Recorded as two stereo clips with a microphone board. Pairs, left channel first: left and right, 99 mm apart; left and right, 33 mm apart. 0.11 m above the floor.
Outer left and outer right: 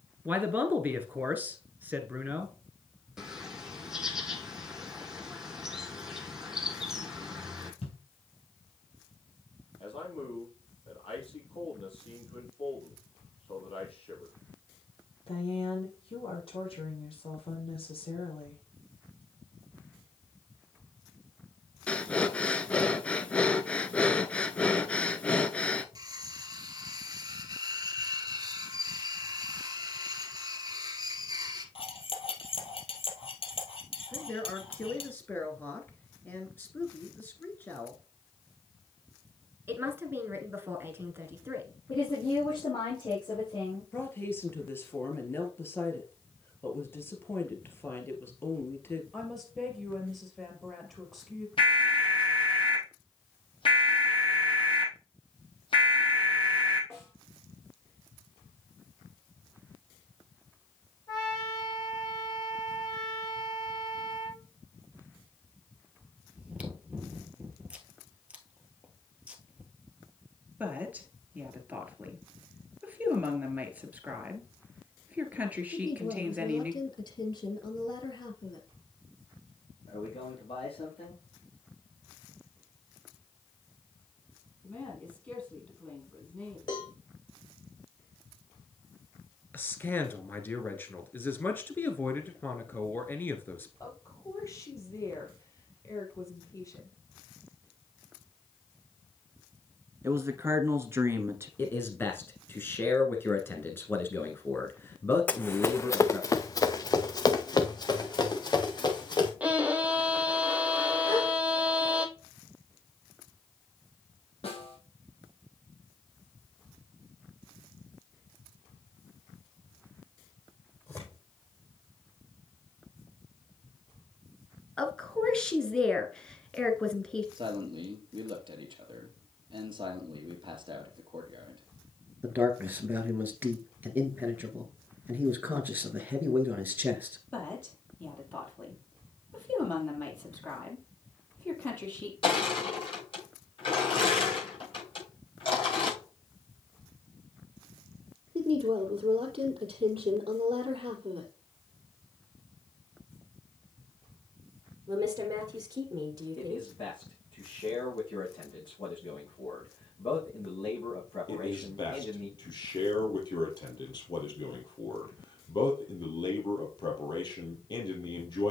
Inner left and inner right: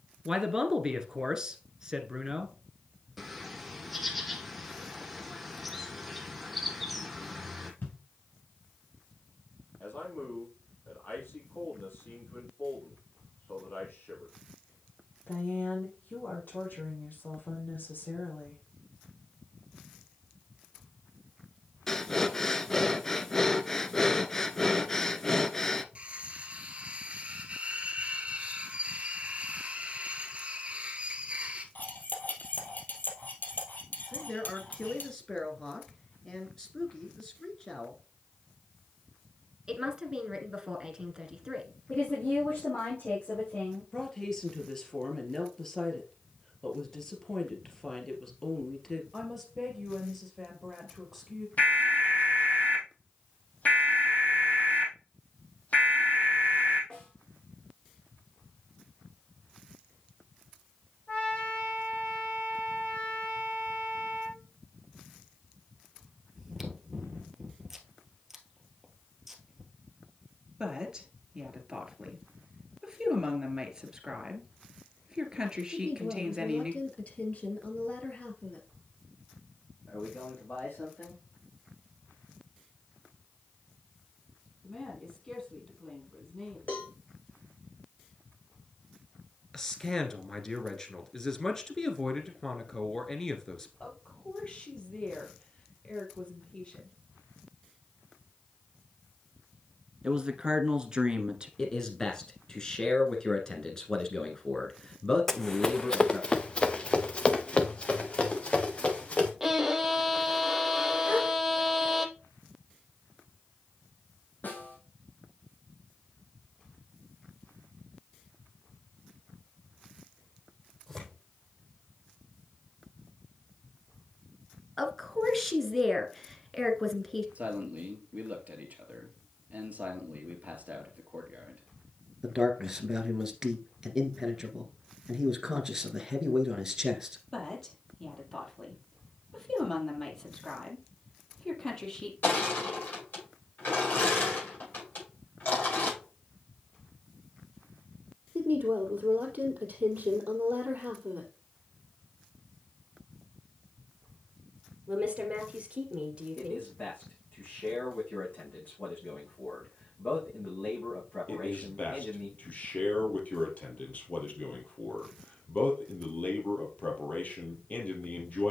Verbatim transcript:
Why, the bumblebee, of course, said Bruno. As I moved, an icy coldness seemed to enfold me, so that I shivered. Diane, you are torturing yourself unnecessarily. Then there are Killy the Sparrowhawk and Spooky the Screech Owl. It must have been written before eighteen thirty-three. Because the view which the mind takes of a thing... Trot hastened to this form and knelt beside it, but was disappointed to find it was only Tig. I must beg you and Missus Van Brandt to excuse... But, he added thoughtfully, a few among them might subscribe, if your country sheet contains any new... attention on the latter half of it. Are we going to buy something? The man is scarcely to blame for his name. A scandal, my dear Reginald, is as much to be avoided at Monaco or any of those... Of course she's there. Eric was impatient. It was the Cardinal's dream. To it is best to share with your attendants what is going forward, both in the labor and the... Of course she's there. Eric was impatient. Silently, we looked at each other. And silently we passed out of the courtyard. The darkness about him was deep and impenetrable, and he was conscious of the heavy weight on his chest. But, he added thoughtfully, a few among them might subscribe. If your country sheet... Sydney dwelled with reluctant attention on the latter half of it. Will Mister Matthews keep me, do you think? It is best to share with your attendants what is going forward, both in the labor of preparation and in the... to share with your attendants what is going forward, both in the labor of preparation and in the enjoyment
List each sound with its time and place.
0.2 s a man speaking: 20° right (ahead or behind), 1.2 m
3.2 s a bird: 5° right (ahead or behind), 1.3 m
7.8 s a thud: 80° left, 4 m
9.8 s a man speaking: 70° left (ahead or behind), 4.5 m
15.3 s a woman speaking: 65° left (ahead or behind), 4 m
21.9 s breathing: 15° left (ahead or behind), 0.6 m
25.9 s cutlery clinking: 40° right (ahead or behind), 1.2 m
31.8 s cutlery clinking: 65° left (ahead or behind), 1.8 m
34.1 s a man speaking: 20° left (ahead or behind), 1.4 m
39.7 s a woman speaking: 25° right (ahead or behind), 1.7 m
41.9 s a woman speaking: 50° left (ahead or behind), 4 m
43.9 s a woman speaking: 20° left (ahead or behind), 1.9 m
49.1 s a woman speaking: centre (ahead or behind), 2.5 m
51.6 s an alarm: 55° left (ahead or behind), 2.5 m
56.9 s a snare drum: 25° left (ahead or behind), 4 m
61.1 s a trumpet: 45° left (ahead or behind), 5.5 m
66.4 s chewing: 10° right (ahead or behind), 1.3 m
70.6 s a woman speaking: 15° right (ahead or behind), 1.9 m
75.7 s a woman speaking: 50° left (ahead or behind), 1.9 m
79.9 s a man speaking: 70° left (ahead or behind), 4.5 m
84.6 s a woman speaking: 15° left (ahead or behind), 4 m
86.7 s a cowbell: 50° left (ahead or behind), 2 m
89.5 s a man speaking: 20° left (ahead or behind), 1.4 m
93.8 s a woman speaking: 30° left (ahead or behind), 3 m
100.0 s a man speaking: 25° right (ahead or behind), 1.3 m
101.6 s a man speaking: 25° left (ahead or behind), 1.2 m
105.3 s running footsteps: 15° left (ahead or behind), 0.5 m; by 109.3 s 45° left (ahead or behind), 2.5 m
109.4 s a violin: 15° right (ahead or behind), 0.8 m
111.1 s a gasp: 55° left (ahead or behind), 5 m
114.4 s a snare drum: 75° left (ahead or behind), 3 m
120.9 s tearing paper: 20° left (ahead or behind), 3.5 m
124.8 s a woman speaking: 5° left (ahead or behind), 1.3 m
127.3 s a man speaking: 55° right (ahead or behind), 2 m
132.2 s a man speaking: 20° right (ahead or behind), 1.7 m
137.3 s a woman speaking: 20° left (ahead or behind), 3 m
142.2 s crushing: 60° left (ahead or behind), 6 m
148.3 s a woman speaking: 60° right (ahead or behind), 2.5 m
154.9 s a woman speaking: 35° right (ahead or behind), 2 m
156.4 s a man speaking: 55° left (ahead or behind), 5.5 m
161.3 s a man speaking: 45° left (ahead or behind), 2.5 m